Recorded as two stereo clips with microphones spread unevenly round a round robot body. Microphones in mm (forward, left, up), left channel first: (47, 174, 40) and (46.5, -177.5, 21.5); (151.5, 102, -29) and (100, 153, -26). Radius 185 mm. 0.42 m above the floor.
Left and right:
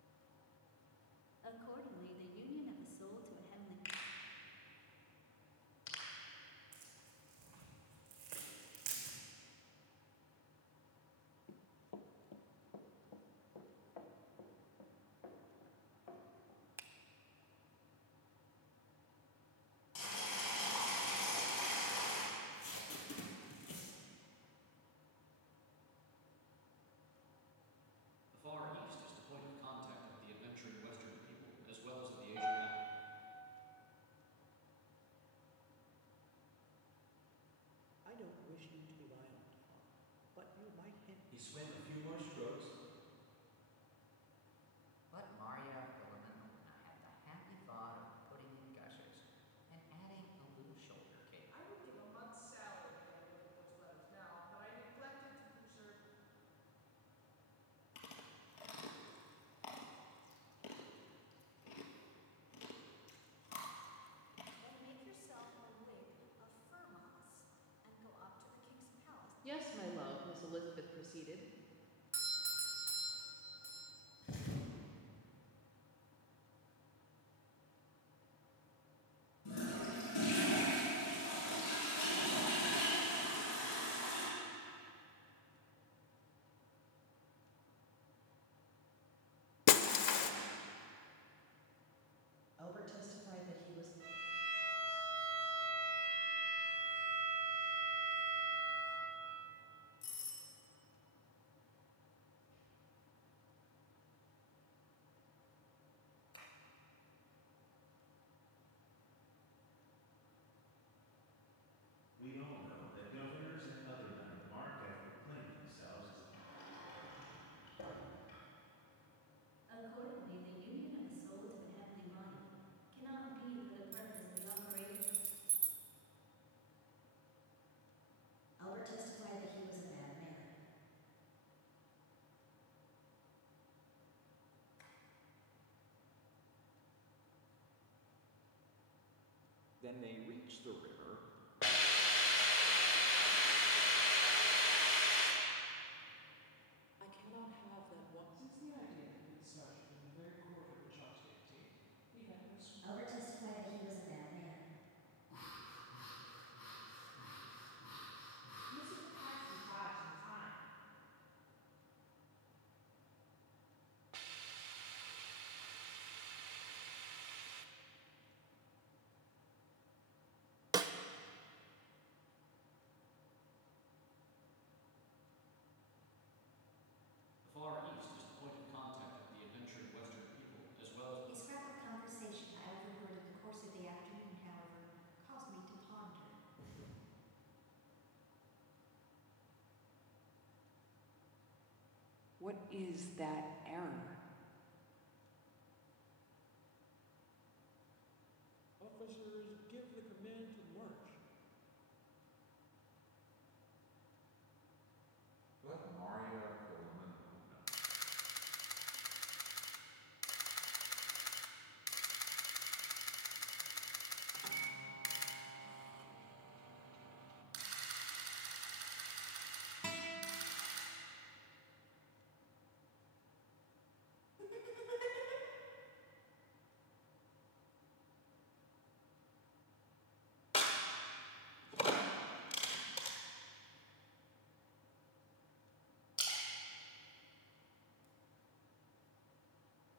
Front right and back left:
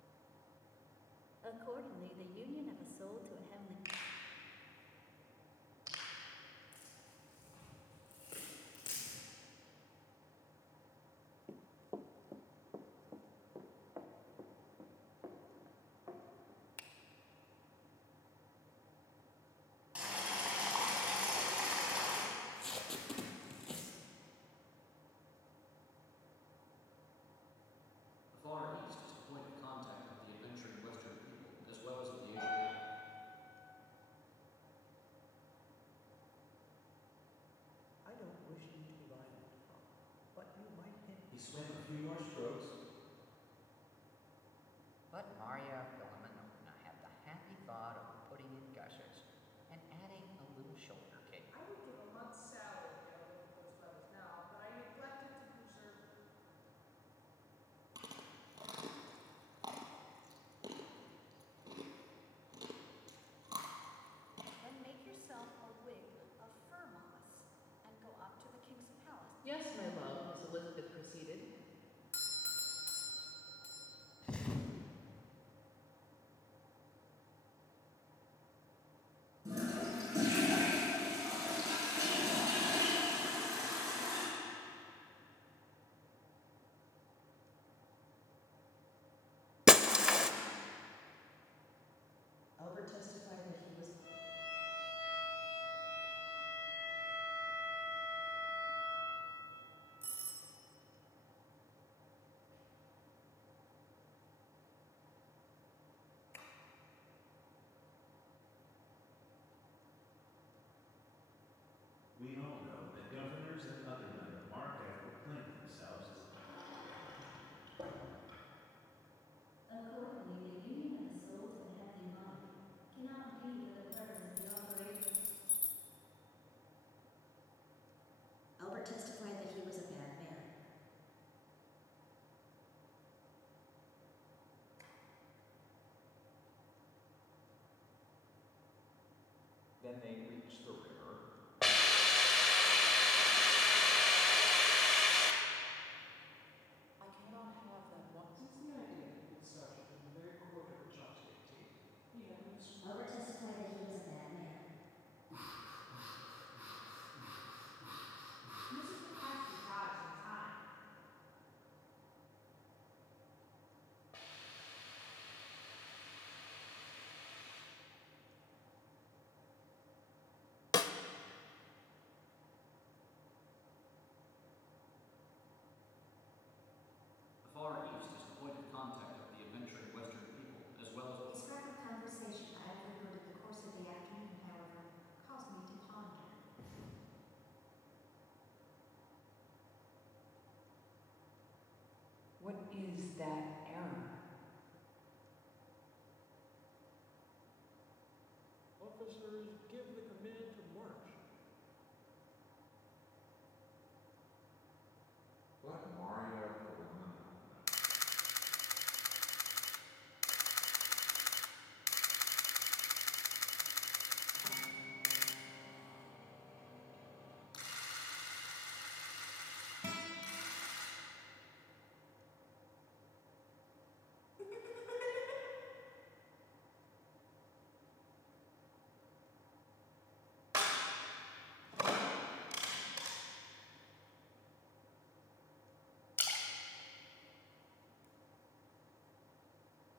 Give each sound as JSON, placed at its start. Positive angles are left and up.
{"t": 1.4, "sound": "a woman speaking", "azimuth_deg": 85, "distance_m": 1.3}
{"t": 3.9, "sound": "a pop", "azimuth_deg": 140, "distance_m": 2.0}
{"t": 6.7, "sound": "tearing paper", "azimuth_deg": -60, "distance_m": 4.5}
{"t": 11.5, "sound": "running footsteps", "azimuth_deg": 75, "distance_m": 0.5}
{"t": 16.8, "sound": "a finger snap", "azimuth_deg": -15, "distance_m": 0.6}
{"t": 19.9, "sound": "boiling", "azimuth_deg": 65, "distance_m": 3.5}
{"t": 22.3, "sound": "tape being pulled", "azimuth_deg": 40, "distance_m": 2.5}
{"t": 28.3, "sound": "a man speaking", "azimuth_deg": -20, "distance_m": 3.5}
{"t": 32.4, "sound": "a piano", "azimuth_deg": -70, "distance_m": 4.5}
{"t": 38.0, "sound": "a man speaking", "azimuth_deg": -35, "distance_m": 1.5}
{"t": 41.3, "sound": "a man speaking", "azimuth_deg": -15, "distance_m": 5.5}
{"t": 45.1, "sound": "a man speaking", "azimuth_deg": 60, "distance_m": 2.0}
{"t": 51.5, "sound": "a woman speaking", "azimuth_deg": 5, "distance_m": 5.0}
{"t": 58.0, "sound": "chewing", "azimuth_deg": 105, "distance_m": 1.7}
{"t": 64.6, "sound": "a woman speaking", "azimuth_deg": 65, "distance_m": 2.0}
{"t": 69.4, "sound": "a woman speaking", "azimuth_deg": 0, "distance_m": 1.4}
{"t": 72.1, "sound": "a doorbell", "azimuth_deg": -15, "distance_m": 1.9}
{"t": 74.2, "sound": "a thud", "azimuth_deg": 30, "distance_m": 1.7}
{"t": 79.5, "sound": "a toilet flushing", "azimuth_deg": 90, "distance_m": 5.5}
{"t": 89.7, "sound": "breaking glass", "azimuth_deg": 55, "distance_m": 0.7}
{"t": 92.6, "sound": "a woman speaking", "azimuth_deg": 0, "distance_m": 2.5}
{"t": 94.0, "sound": "a violin", "azimuth_deg": -85, "distance_m": 2.0}
{"t": 100.0, "sound": "a doorbell", "azimuth_deg": 100, "distance_m": 1.4}
{"t": 102.5, "sound": "whispering", "azimuth_deg": 85, "distance_m": 5.0}
{"t": 106.3, "sound": "tapping", "azimuth_deg": 15, "distance_m": 2.5}
{"t": 112.2, "sound": "a man speaking", "azimuth_deg": 70, "distance_m": 6.0}
{"t": 116.3, "sound": "a sliding door", "azimuth_deg": 115, "distance_m": 5.0}
{"t": 119.7, "sound": "a woman speaking", "azimuth_deg": -50, "distance_m": 5.5}
{"t": 123.9, "sound": "keys jangling", "azimuth_deg": -30, "distance_m": 1.4}
{"t": 128.6, "sound": "a woman speaking", "azimuth_deg": 45, "distance_m": 4.5}
{"t": 134.8, "sound": "tapping", "azimuth_deg": 90, "distance_m": 2.5}
{"t": 139.8, "sound": "a man speaking", "azimuth_deg": -135, "distance_m": 1.0}
{"t": 141.6, "sound": "a hiss", "azimuth_deg": 40, "distance_m": 1.8}
{"t": 147.0, "sound": "a woman speaking", "azimuth_deg": 155, "distance_m": 1.2}
{"t": 148.3, "sound": "a woman speaking", "azimuth_deg": 20, "distance_m": 4.5}
{"t": 152.8, "sound": "a woman speaking", "azimuth_deg": -30, "distance_m": 3.5}
{"t": 155.3, "sound": "breathing", "azimuth_deg": 70, "distance_m": 5.0}
{"t": 158.7, "sound": "a woman speaking", "azimuth_deg": 40, "distance_m": 4.5}
{"t": 164.1, "sound": "a hiss", "azimuth_deg": -90, "distance_m": 0.9}
{"t": 170.7, "sound": "a snare drum", "azimuth_deg": -10, "distance_m": 0.6}
{"t": 177.4, "sound": "a man speaking", "azimuth_deg": 20, "distance_m": 4.0}
{"t": 181.3, "sound": "a woman speaking", "azimuth_deg": -20, "distance_m": 4.5}
{"t": 186.6, "sound": "a thud", "azimuth_deg": 25, "distance_m": 4.0}
{"t": 192.4, "sound": "a woman speaking", "azimuth_deg": -170, "distance_m": 1.0}
{"t": 198.8, "sound": "a man speaking", "azimuth_deg": 115, "distance_m": 1.2}
{"t": 205.6, "sound": "a man speaking", "azimuth_deg": -30, "distance_m": 5.5}
{"t": 207.7, "sound": "a camera shutter", "azimuth_deg": 10, "distance_m": 0.6}
{"t": 214.3, "sound": "a microwave", "azimuth_deg": -75, "distance_m": 1.1}
{"t": 217.5, "sound": "a camera shutter", "azimuth_deg": -80, "distance_m": 3.0}
{"t": 219.8, "sound": "a guitar", "azimuth_deg": 180, "distance_m": 1.3}
{"t": 224.4, "sound": "laughter", "azimuth_deg": 15, "distance_m": 5.0}
{"t": 230.5, "sound": "a crack", "azimuth_deg": 165, "distance_m": 1.1}
{"t": 236.2, "sound": "a splash", "azimuth_deg": 10, "distance_m": 2.5}